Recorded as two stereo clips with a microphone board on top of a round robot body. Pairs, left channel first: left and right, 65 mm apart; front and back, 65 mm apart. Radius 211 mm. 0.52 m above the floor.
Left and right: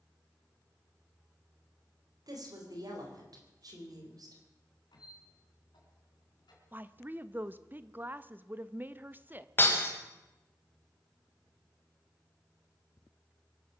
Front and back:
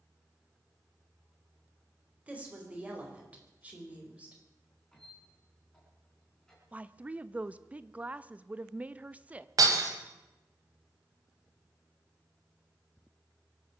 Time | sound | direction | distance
2.3 | a woman speaking | 110° right | 4 m
4.9 | a squeak | 85° left | 3.5 m
6.7 | a woman speaking | 125° right | 0.8 m
9.6 | breaking glass | 150° left | 1.8 m